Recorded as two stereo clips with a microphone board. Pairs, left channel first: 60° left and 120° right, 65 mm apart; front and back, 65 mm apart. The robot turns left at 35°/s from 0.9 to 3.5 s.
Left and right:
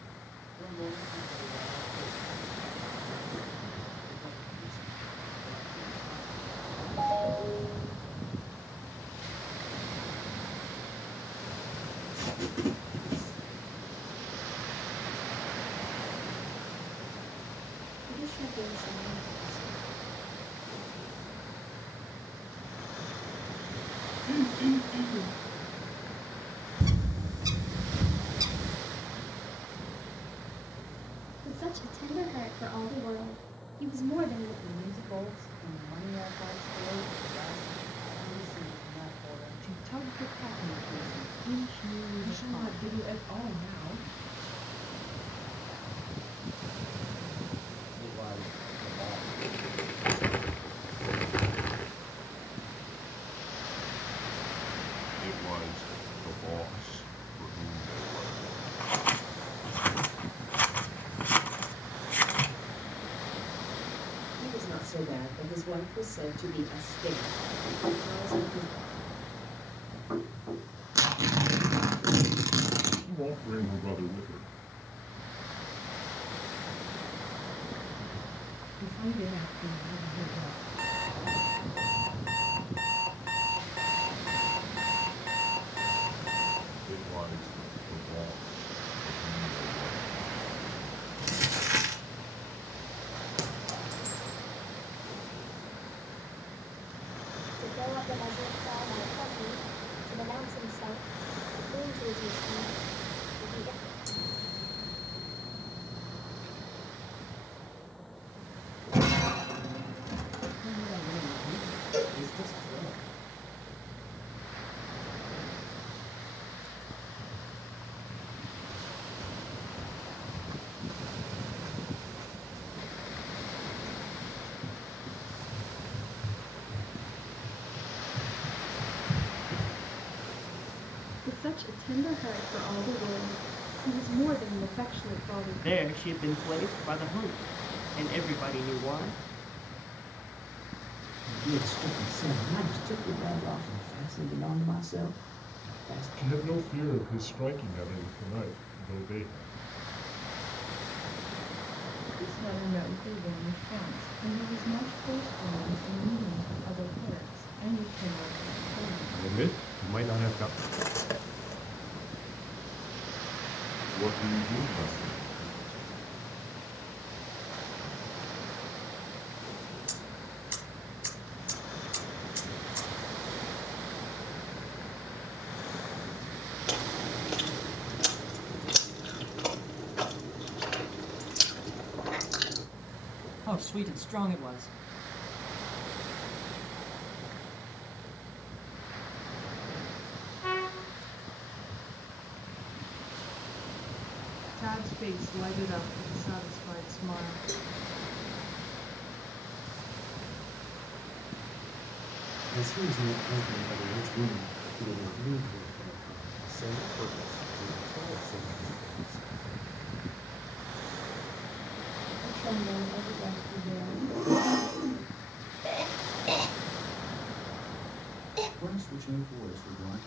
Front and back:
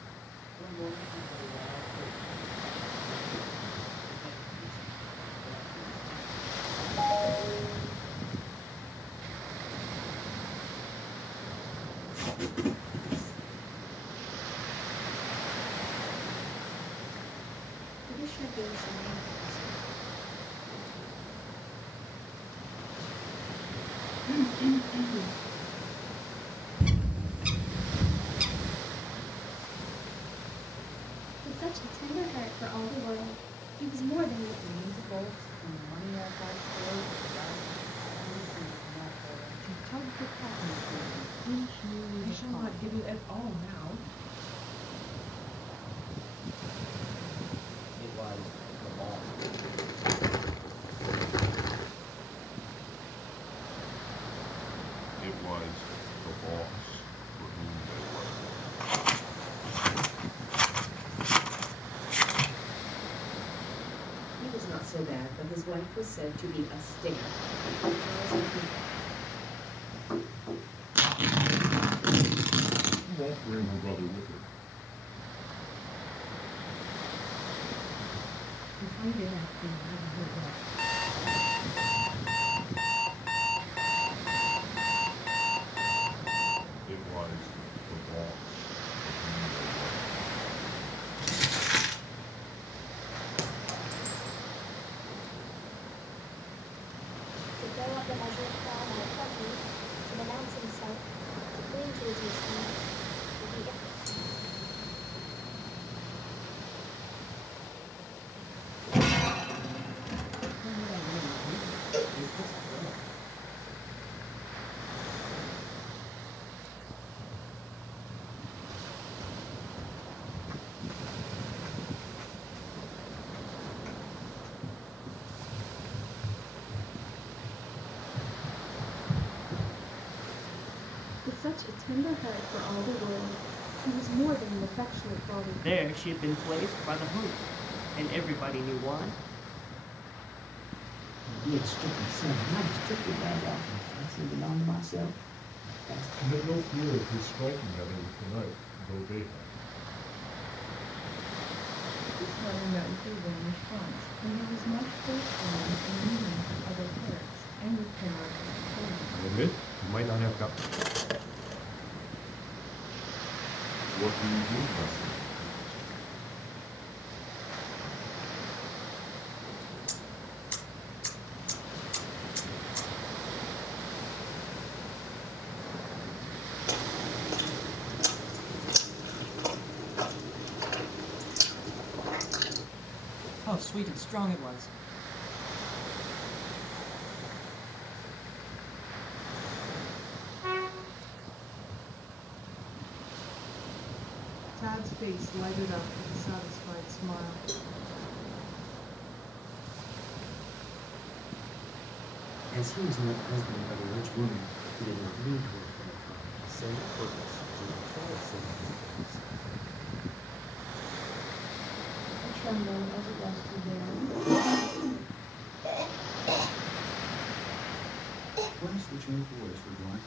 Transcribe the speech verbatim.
With such a tender heart for all the world, he was more than The musicals and the Money Airport story of the rise of the N B C network. She tugged the cotton string, each new I shall not give you it all now. It was the ball. It was the boss for whom they worked. He was not so bad, but his wife was said to be a stinger. Because of his... She won't bring her brother with her. If I did actually have a good luck. It was the boss for whom they worked. To fill up the measure of all my pleasures, to denounce himself, to cling to his machine, would be... When would I really do this? It was just twelve. With such a tender heart for all the world, he was more than an affectionate father. There she had been placed by the host, and everybody knew why. You had struck at seven, and I just took your badge off and fastened it onto myself. Fast. I had no fear of his striking at her with the knife, though they had. This letter met with a warm response, and there was much correspondence and meetings with other clerics, and with Colonel Episcopolean. I admit, you might not have got... What were you doing last night? I questioned. How sweet and strong it was. Tad's face lighted up with a satisfied smile. As he was not the husband of a rich woman, he did not lean towards Bellicot for the same purpose as my tall soldier's face. A trembling as it was to bear. Request to change voice for drawing.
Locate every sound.
0.6 s a man speaking: 10° right, 5 m; by 6.9 s 100° right, 5 m
7.0 s a ringtone: 85° right, 6 m
11.9 s tape being pulled: 105° right, 5.5 m
18.1 s a woman speaking: 80° right, 3 m
24.3 s throat clearing: 65° right, 3 m
26.8 s a bird: 105° right, 0.8 m
31.4 s a woman speaking: 80° right, 2.5 m
34.6 s a woman speaking: 80° right, 6.5 m
39.6 s a woman speaking: 20° right, 1.1 m
42.2 s a woman speaking: 110° right, 3 m
48.0 s a man speaking: 95° right, 5 m
49.4 s crumpling: 5° right, 0.9 m
55.2 s a man speaking: straight ahead, 1.0 m
58.8 s scissors: 55° left, 0.7 m
64.4 s a woman speaking: 105° right, 4 m
67.6 s knocking: 75° right, 6.5 m
71.0 s tearing paper: 130° right, 1.0 m
73.0 s a man speaking: 70° right, 5 m
78.8 s a man speaking: 115° right, 2.5 m
80.8 s an alarm clock: 80° right, 0.8 m
86.9 s a man speaking: 95° right, 5 m
91.2 s crumpling: 90° right, 3 m
93.4 s a clink: 125° right, 1.8 m
97.6 s a woman speaking: 85° right, 5 m
103.8 s a chime: 85° right, 4 m
108.9 s breaking glass: 90° right, 2 m
110.6 s a man speaking: 115° right, 3.5 m
111.9 s a cowbell: 90° right, 4 m
118.7 s footsteps: 160° right, 1.9 m; by 124.5 s 75° right, 3.5 m
124.6 s a cupboard door: straight behind, 1.4 m
131.3 s a woman speaking: 175° left, 1.9 m
135.6 s a man speaking: 100° left, 1.1 m
141.3 s a man speaking: 95° right, 5.5 m
146.2 s a man speaking: 25° right, 1.8 m
152.2 s a woman speaking: 95° right, 3.5 m
159.1 s a man speaking: 55° right, 1.1 m
160.6 s cutlery clinking: 90° left, 1.1 m
163.9 s a man speaking: 120° right, 1.9 m
169.9 s ticking: 70° right, 3.5 m
176.7 s chewing: 150° left, 2.5 m
183.5 s a man speaking: 65° right, 1.1 m
190.4 s a trumpet: 125° left, 0.8 m
194.6 s a woman speaking: 165° left, 2 m
197.5 s a cowbell: 85° right, 6 m
202.5 s a man speaking: 90° right, 6 m
206.4 s a man speaking: 155° right, 2.5 m
212.2 s a woman speaking: 90° right, 4 m
213.7 s a zipper: 85° right, 3 m
215.7 s a cough: 160° left, 2.5 m
218.6 s a man speaking: 100° right, 4.5 m